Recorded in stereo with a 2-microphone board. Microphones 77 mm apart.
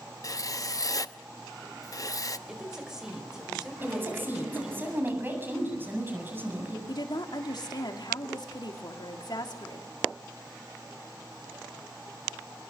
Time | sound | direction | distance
0.2 | writing | 45° left (ahead or behind) | 0.7 m
2.5 | a woman speaking | 5° right (ahead or behind) | 5 m
3.8 | a woman speaking | 25° right (ahead or behind) | 7 m
6.9 | a woman speaking | 65° left (ahead or behind) | 3 m